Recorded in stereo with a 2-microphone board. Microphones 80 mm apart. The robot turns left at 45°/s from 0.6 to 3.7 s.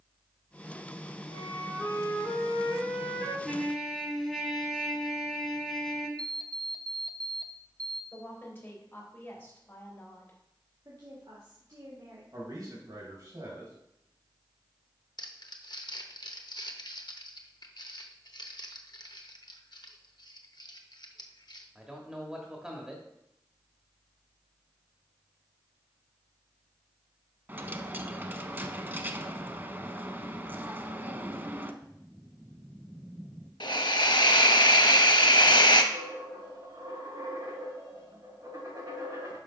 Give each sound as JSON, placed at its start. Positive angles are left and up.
{"t": 1.3, "sound": "a flute", "azimuth_deg": 75, "distance_m": 1.9}
{"t": 3.4, "sound": "a trumpet", "side_deg": 5, "distance_m": 1.4}
{"t": 6.2, "sound": "an alarm clock", "side_deg": -55, "distance_m": 0.5}
{"t": 8.1, "sound": "a woman speaking", "side_deg": 25, "distance_m": 3.0}
{"t": 10.8, "sound": "a woman speaking", "side_deg": -55, "distance_m": 1.6}
{"t": 12.3, "sound": "a man speaking", "side_deg": -50, "distance_m": 2.5}
{"t": 15.2, "sound": "crumpling", "side_deg": 60, "distance_m": 0.8}
{"t": 21.8, "sound": "a man speaking", "side_deg": -10, "distance_m": 1.2}
{"t": 27.5, "sound": "a dropped coin", "side_deg": -25, "distance_m": 0.5}
{"t": 31.8, "sound": "a whoosh", "side_deg": -5, "distance_m": 0.9}
{"t": 33.6, "sound": "a hiss", "side_deg": 70, "distance_m": 0.7}
{"t": 35.9, "sound": "a dropped coin", "side_deg": -55, "distance_m": 3.5}